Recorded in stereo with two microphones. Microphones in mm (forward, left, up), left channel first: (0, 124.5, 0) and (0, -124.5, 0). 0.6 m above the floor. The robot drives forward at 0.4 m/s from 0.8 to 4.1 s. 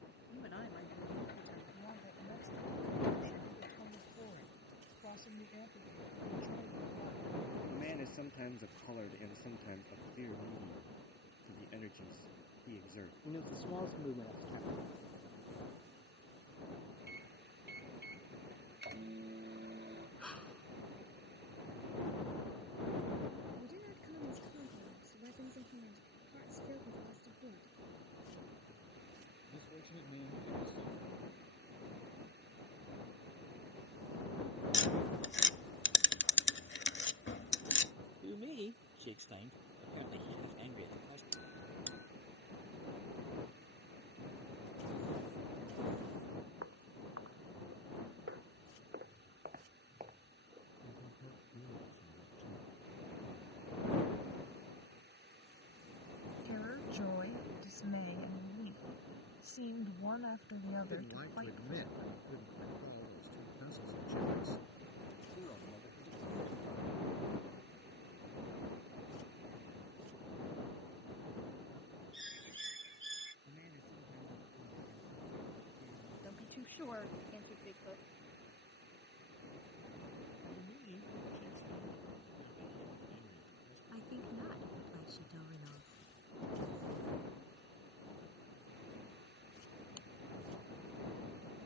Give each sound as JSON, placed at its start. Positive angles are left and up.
{"t": 0.3, "sound": "a woman speaking", "side_deg": 55}
{"t": 1.7, "sound": "a woman speaking", "side_deg": 25}
{"t": 7.7, "sound": "a man speaking", "side_deg": 35}
{"t": 13.2, "sound": "a man speaking", "side_deg": 20}
{"t": 17.1, "sound": "a microwave", "side_deg": -45}
{"t": 20.2, "sound": "breathing", "side_deg": 5}
{"t": 23.6, "sound": "a woman speaking", "side_deg": -40}
{"t": 29.5, "sound": "a man speaking", "side_deg": 25}
{"t": 34.7, "sound": "tapping", "side_deg": 50}
{"t": 38.2, "sound": "a man speaking", "side_deg": -25}
{"t": 41.3, "sound": "a bell", "side_deg": -70}
{"t": 46.6, "sound": "footsteps", "side_deg": -75}
{"t": 50.8, "sound": "a man speaking", "side_deg": 30}
{"t": 56.5, "sound": "a woman speaking", "side_deg": 75}
{"t": 60.8, "sound": "a man speaking", "side_deg": 85}
{"t": 65.3, "sound": "a man speaking", "side_deg": 25}
{"t": 72.1, "sound": "a bird", "side_deg": -50}
{"t": 73.5, "sound": "a man speaking", "side_deg": -40}
{"t": 76.2, "sound": "a woman speaking", "side_deg": 5}
{"t": 80.5, "sound": "a man speaking", "side_deg": 30}
{"t": 83.9, "sound": "a woman speaking", "side_deg": -85}
{"t": 90.0, "sound": "a finger snap", "side_deg": 85}